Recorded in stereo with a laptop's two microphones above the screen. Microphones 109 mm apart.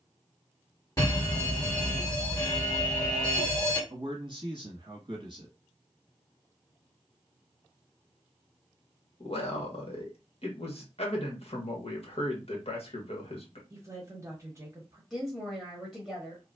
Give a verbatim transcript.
A word in season, how good is it? Well, it was evident from what we have heard that Baskerville has been. He fled from Doctor Jacob. Dinsmore and I were together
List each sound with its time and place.
1.0 s a fire alarm: 30° left (ahead or behind), 1.6 m
3.9 s a man speaking: 45° right (ahead or behind), 1.3 m
9.2 s a man speaking: 65° left (ahead or behind), 1.3 m
13.7 s a woman speaking: 25° right (ahead or behind), 1.0 m
15.1 s a woman speaking: 5° left (ahead or behind), 1.1 m